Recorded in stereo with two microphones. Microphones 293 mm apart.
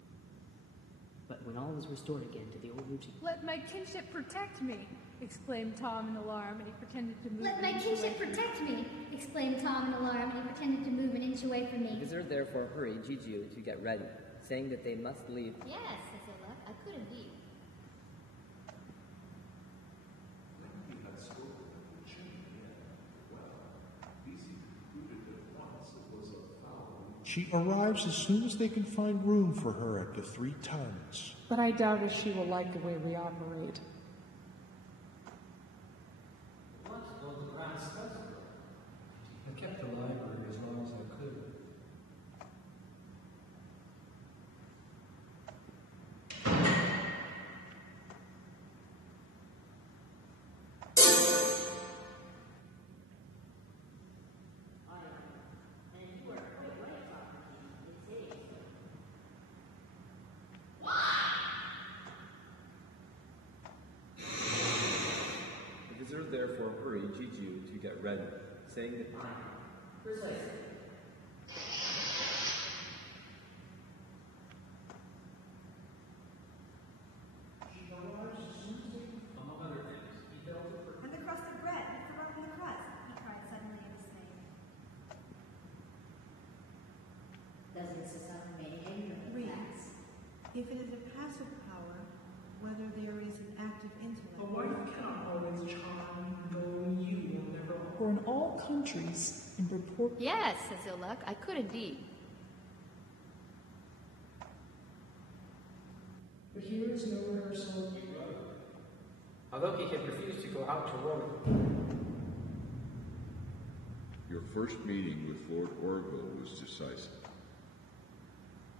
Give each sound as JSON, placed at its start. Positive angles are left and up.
{"t": 1.3, "sound": "a man speaking", "side_deg": 20, "distance_m": 0.6}
{"t": 3.2, "sound": "a woman speaking", "side_deg": 10, "distance_m": 0.6}
{"t": 7.4, "sound": "a woman speaking", "side_deg": 35, "distance_m": 1.1}
{"t": 11.9, "sound": "a man speaking", "side_deg": 35, "distance_m": 0.5}
{"t": 15.6, "sound": "a woman speaking", "side_deg": -15, "distance_m": 1.1}
{"t": 20.6, "sound": "a man speaking", "side_deg": 45, "distance_m": 3.0}
{"t": 27.3, "sound": "a man speaking", "side_deg": 25, "distance_m": 0.5}
{"t": 31.5, "sound": "a woman speaking", "side_deg": -15, "distance_m": 0.6}
{"t": 36.7, "sound": "a man speaking", "side_deg": -15, "distance_m": 5.5}
{"t": 39.4, "sound": "a man speaking", "side_deg": 70, "distance_m": 3.0}
{"t": 46.3, "sound": "a door slam", "side_deg": -70, "distance_m": 3.0}
{"t": 51.0, "sound": "a chime", "side_deg": 10, "distance_m": 1.8}
{"t": 54.9, "sound": "a man speaking", "side_deg": -70, "distance_m": 2.0}
{"t": 60.8, "sound": "a shout", "side_deg": -50, "distance_m": 5.5}
{"t": 64.2, "sound": "snoring", "side_deg": -60, "distance_m": 4.5}
{"t": 65.9, "sound": "a man speaking", "side_deg": -35, "distance_m": 1.0}
{"t": 69.1, "sound": "a man speaking", "side_deg": -15, "distance_m": 4.5}
{"t": 71.5, "sound": "tearing paper", "side_deg": -15, "distance_m": 3.0}
{"t": 77.7, "sound": "a man speaking", "side_deg": -25, "distance_m": 4.5}
{"t": 79.4, "sound": "a man speaking", "side_deg": 40, "distance_m": 2.5}
{"t": 81.0, "sound": "a woman speaking", "side_deg": 55, "distance_m": 1.6}
{"t": 87.7, "sound": "a woman speaking", "side_deg": 40, "distance_m": 2.0}
{"t": 89.3, "sound": "a woman speaking", "side_deg": -55, "distance_m": 1.3}
{"t": 94.4, "sound": "a woman speaking", "side_deg": 65, "distance_m": 3.0}
{"t": 98.0, "sound": "a woman speaking", "side_deg": 25, "distance_m": 0.8}
{"t": 100.2, "sound": "a woman speaking", "side_deg": 0, "distance_m": 0.5}
{"t": 106.5, "sound": "a woman speaking", "side_deg": 30, "distance_m": 5.5}
{"t": 107.9, "sound": "a man speaking", "side_deg": 50, "distance_m": 6.0}
{"t": 109.5, "sound": "a man speaking", "side_deg": -5, "distance_m": 2.5}
{"t": 111.4, "sound": "an explosion", "side_deg": 55, "distance_m": 2.5}
{"t": 114.3, "sound": "a man speaking", "side_deg": 40, "distance_m": 0.7}